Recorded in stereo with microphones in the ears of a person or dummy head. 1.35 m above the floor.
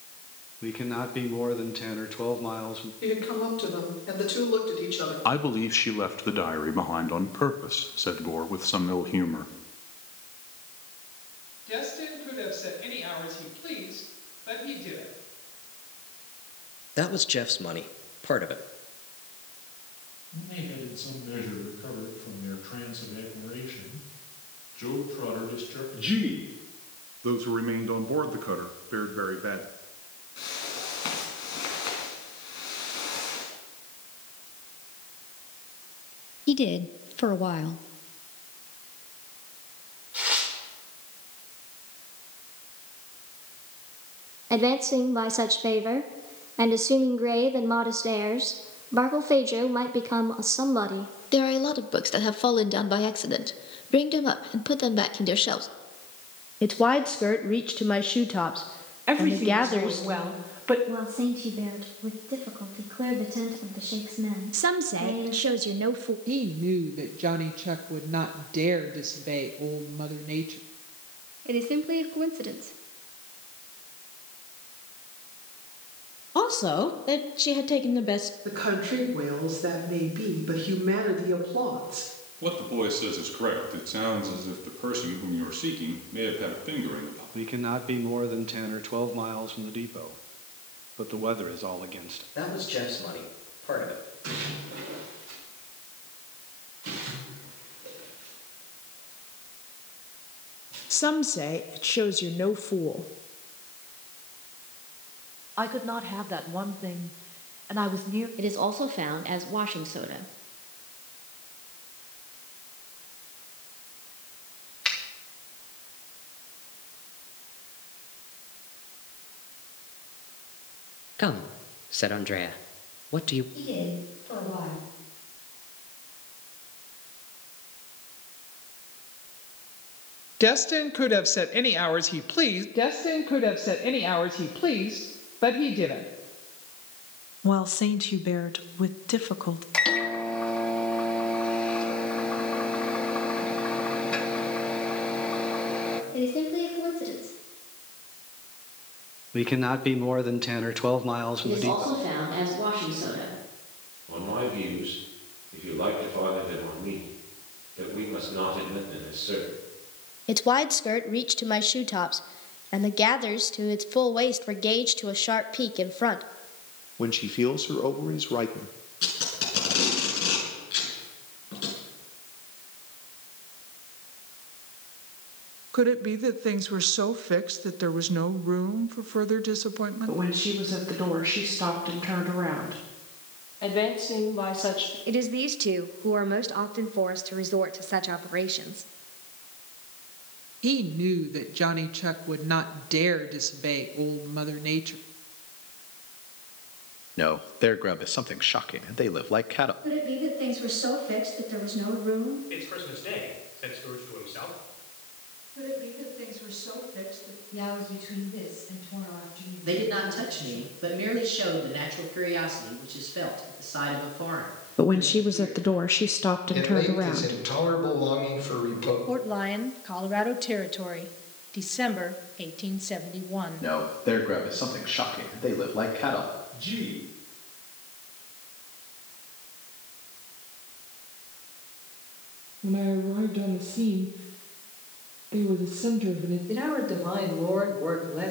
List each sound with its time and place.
0.6 s a man speaking: 5° left (ahead or behind), 1.2 m
3.0 s a woman speaking: 65° left (ahead or behind), 5 m
5.2 s a man speaking: 15° left (ahead or behind), 1.1 m
11.7 s a woman speaking: 85° left, 7.5 m
17.0 s a man speaking: 45° left (ahead or behind), 0.8 m
20.3 s a man speaking: 85° left, 9 m
25.9 s a man speaking: 5° right (ahead or behind), 2.5 m
27.2 s a man speaking: 70° right (ahead or behind), 1.0 m
30.4 s a whoosh: 65° left (ahead or behind), 4.5 m
36.5 s a woman speaking: 40° left (ahead or behind), 0.7 m
40.1 s tearing paper: 5° right (ahead or behind), 4.5 m
44.5 s a woman speaking: 10° right (ahead or behind), 0.6 m
51.3 s a woman speaking: 35° left (ahead or behind), 0.8 m
56.6 s a woman speaking: 5° left (ahead or behind), 0.7 m
59.1 s a woman speaking: 10° right (ahead or behind), 2 m
60.9 s a woman speaking: 30° right (ahead or behind), 1.8 m
64.5 s a woman speaking: 70° right (ahead or behind), 0.6 m
66.3 s a woman speaking: 45° right (ahead or behind), 0.7 m
71.5 s a woman speaking: 50° right (ahead or behind), 1.0 m
76.3 s a woman speaking: 25° left (ahead or behind), 0.9 m
78.5 s a woman speaking: 65° right (ahead or behind), 3.5 m
82.4 s a man speaking: 55° right (ahead or behind), 2.5 m
87.3 s a man speaking: 40° right (ahead or behind), 0.9 m
92.3 s a man speaking: 60° left (ahead or behind), 5 m
94.2 s a splash: 85° right, 5 m
100.9 s a woman speaking: 20° left (ahead or behind), 0.5 m
105.6 s a woman speaking: 15° right (ahead or behind), 1.2 m
108.4 s a woman speaking: 40° right (ahead or behind), 0.8 m
114.8 s a finger snap: centre (ahead or behind), 2 m
121.2 s a man speaking: 50° left (ahead or behind), 0.9 m
123.5 s a woman speaking: 60° left (ahead or behind), 8 m
130.4 s a woman speaking: 20° left (ahead or behind), 0.8 m
132.8 s a woman speaking: 25° left (ahead or behind), 0.9 m
137.4 s a woman speaking: 85° left, 0.8 m
139.7 s a microwave: 10° left (ahead or behind), 1.8 m
146.1 s a woman speaking: 40° left (ahead or behind), 3.5 m
149.3 s a man speaking: 5° right (ahead or behind), 0.9 m
151.4 s a woman speaking: 45° right (ahead or behind), 3.5 m
154.1 s a man speaking: 70° right (ahead or behind), 6.5 m
160.3 s a woman speaking: 30° left (ahead or behind), 0.8 m
167.0 s a man speaking: 30° left (ahead or behind), 0.7 m
169.0 s tape being pulled: 65° left (ahead or behind), 6 m
175.7 s a woman speaking: 70° right (ahead or behind), 0.6 m
180.1 s a woman speaking: 25° right (ahead or behind), 2.5 m
183.6 s a woman speaking: 25° left (ahead or behind), 3 m
185.1 s a woman speaking: 65° right (ahead or behind), 0.8 m
190.6 s a woman speaking: 75° right (ahead or behind), 0.8 m
197.2 s a man speaking: 60° left (ahead or behind), 0.6 m
199.8 s a woman speaking: 85° right, 8 m
202.5 s a man speaking: 45° left (ahead or behind), 5 m
205.6 s a woman speaking: 85° right, 8.5 m
207.5 s a woman speaking: 80° left, 8 m
209.6 s a man speaking: 85° right, 3 m
214.8 s a woman speaking: 20° left (ahead or behind), 0.6 m
216.5 s a man speaking: 75° left (ahead or behind), 5.5 m
219.1 s a woman speaking: 5° left (ahead or behind), 1.4 m
223.6 s a man speaking: 20° left (ahead or behind), 2 m
226.5 s a man speaking: 30° right (ahead or behind), 6 m
232.6 s a woman speaking: 35° right (ahead or behind), 1.6 m
236.5 s a man speaking: 5° right (ahead or behind), 5 m